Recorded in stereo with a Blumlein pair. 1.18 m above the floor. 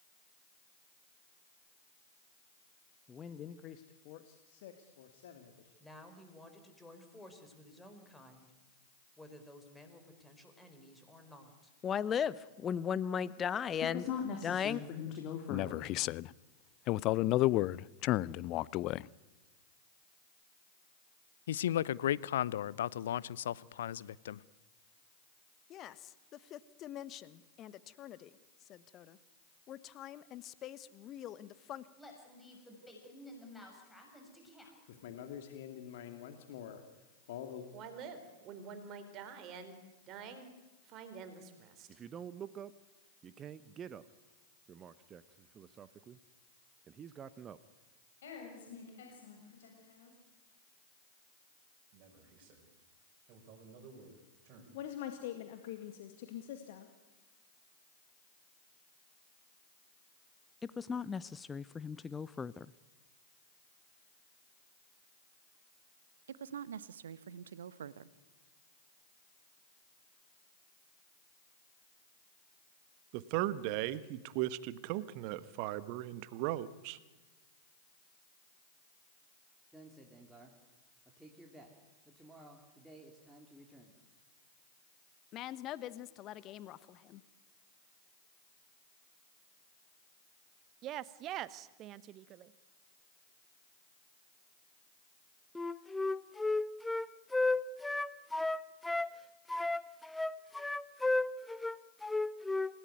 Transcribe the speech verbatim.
The wind increased to force six or seven divisions. Now he wanted to join forces with his own kind, whether those men were potential enemies or not. Why live when one might die, and dying? For you to go further. Never, he said, and without another word, turned and walked away. He seemed like a great condor about to launch himself upon his victim. Yes, the fifth dimension and eternity, said Tota, were time and space reel into function. Let's leave the bacon in the mousetrap and to camp. With my mother's hand in mine once more, all the... Why live when one might die, and dying, find endless rest? If you don't look up, you can't get up, remarks Jackson philosophically. And he's gotten up. Arrows make excellent projectiles. Never, he said, and without another word, turned. What is my statement of grievances to consist of? It was not necessary for him to go further. It was not necessary for him to go further. The third day, he twisted coconut fiber into ropes. Done, said Danglars. I'll take your bet. But tomorrow, today, it's time to return. Man's no business to let a game ruffle him. Yes, yes, they answered eagerly.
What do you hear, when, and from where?
3.1 s a man speaking: 15° left, 1.1 m; by 5.7 s 65° left, 3 m
5.8 s a woman speaking: 5° left, 5 m
11.8 s a woman speaking: 20° left, 1.0 m
13.8 s a woman speaking: 40° left, 3.5 m
15.5 s a man speaking: 40° left, 0.6 m
21.5 s a man speaking: 60° left, 0.6 m
25.7 s a woman speaking: 30° left, 1.2 m
32.0 s a woman speaking: 5° left, 7 m
34.9 s a man speaking: 55° left, 2.5 m
37.7 s a woman speaking: 35° right, 4 m
41.9 s a man speaking: 25° right, 0.9 m
48.2 s a woman speaking: 60° left, 6.5 m
51.9 s a man speaking: 40° right, 5 m
54.7 s a woman speaking: 55° left, 2 m
60.6 s a woman speaking: 15° left, 0.6 m
66.3 s a woman speaking: 65° right, 1.0 m
73.1 s a man speaking: 45° right, 1.2 m
79.7 s a man speaking: 5° right, 3.5 m
85.3 s a woman speaking: 35° left, 1.0 m
90.8 s a woman speaking: 35° right, 1.0 m
95.5 s a flute: 5° left, 0.7 m